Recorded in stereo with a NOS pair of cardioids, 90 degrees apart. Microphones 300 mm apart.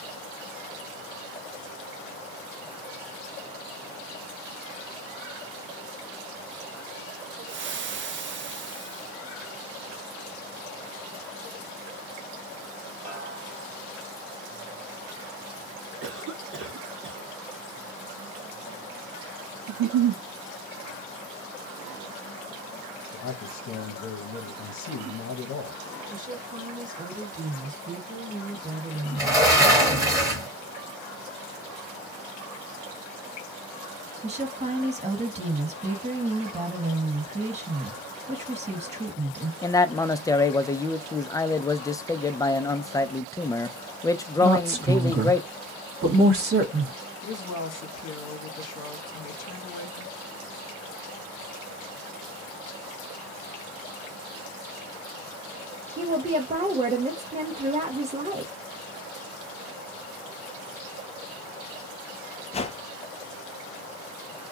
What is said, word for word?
I can stand very little and see not at all. You shall find this holy demons people in the devil. You shall find these elder demons figuring in the Babylonian creation myth, which receives treatment. In, in that monastery was a youth whose eyelid was disfigured by an unsightly tumor, which, growing daily great, but more certain. It is well, said Pierre over the shrubs, and they turned away from it. He will be a byword amidst him throughout his life.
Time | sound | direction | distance
7.5 | frying | 40° right | 0.5 m
13.1 | a snare drum | 25° right | 1.6 m
16.0 | a cough | 45° right | 0.9 m
19.7 | a giggle | 65° right | 0.6 m
23.1 | a man speaking | 65° left | 0.9 m
26.1 | a woman speaking | 25° right | 1.6 m
29.2 | a sliding door | 10° right | 1.4 m
34.2 | a woman speaking | 20° right | 1.6 m
39.6 | a man speaking | 10° left | 0.5 m
44.4 | a woman speaking | 35° right | 1.3 m
47.2 | a woman speaking | 60° left | 1.0 m
56.0 | a woman speaking | 20° right | 0.7 m
62.5 | a whoosh | 20° left | 0.6 m